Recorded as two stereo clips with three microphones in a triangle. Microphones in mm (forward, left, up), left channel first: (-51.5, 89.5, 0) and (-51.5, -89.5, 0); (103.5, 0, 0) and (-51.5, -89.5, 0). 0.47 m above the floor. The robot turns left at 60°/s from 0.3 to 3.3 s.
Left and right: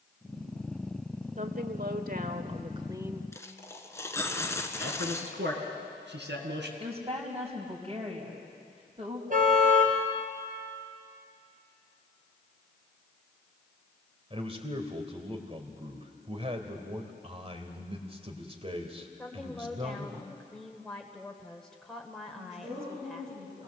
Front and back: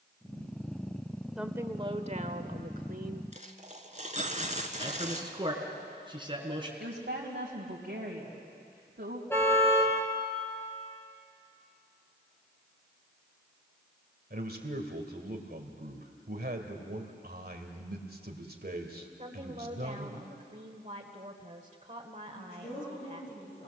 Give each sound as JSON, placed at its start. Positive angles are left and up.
{"t": 1.4, "sound": "a woman speaking", "azimuth_deg": -65, "distance_m": 1.4}
{"t": 3.3, "sound": "a dropped coin", "azimuth_deg": 165, "distance_m": 1.4}
{"t": 4.8, "sound": "a man speaking", "azimuth_deg": -85, "distance_m": 4.5}
{"t": 6.8, "sound": "a woman speaking", "azimuth_deg": -145, "distance_m": 3.5}
{"t": 9.3, "sound": "a car horn", "azimuth_deg": -50, "distance_m": 3.5}
{"t": 14.3, "sound": "a man speaking", "azimuth_deg": -145, "distance_m": 2.5}
{"t": 19.2, "sound": "a woman speaking", "azimuth_deg": 175, "distance_m": 1.9}
{"t": 22.4, "sound": "a woman speaking", "azimuth_deg": -25, "distance_m": 8.0}